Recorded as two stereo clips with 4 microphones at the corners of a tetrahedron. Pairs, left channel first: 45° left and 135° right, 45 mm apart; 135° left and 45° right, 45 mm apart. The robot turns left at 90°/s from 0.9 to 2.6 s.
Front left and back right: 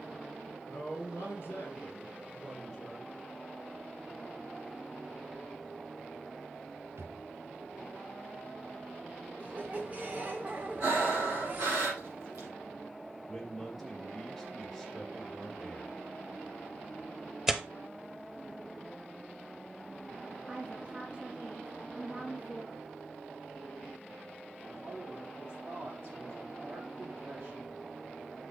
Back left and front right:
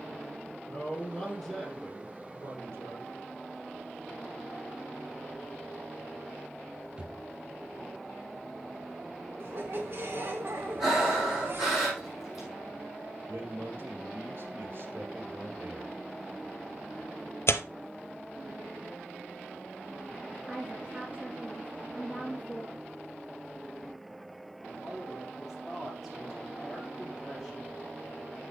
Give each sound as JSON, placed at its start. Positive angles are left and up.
{"t": 0.7, "sound": "a man speaking", "azimuth_deg": 90, "distance_m": 3.5}
{"t": 7.0, "sound": "a drawer", "azimuth_deg": -115, "distance_m": 1.1}
{"t": 9.4, "sound": "a squeak", "azimuth_deg": -80, "distance_m": 1.2}
{"t": 10.8, "sound": "breathing", "azimuth_deg": -130, "distance_m": 4.5}
{"t": 13.3, "sound": "a man speaking", "azimuth_deg": -45, "distance_m": 2.5}
{"t": 17.5, "sound": "tearing paper", "azimuth_deg": 145, "distance_m": 0.8}
{"t": 20.5, "sound": "a woman speaking", "azimuth_deg": -90, "distance_m": 1.9}
{"t": 24.6, "sound": "a woman speaking", "azimuth_deg": -135, "distance_m": 5.0}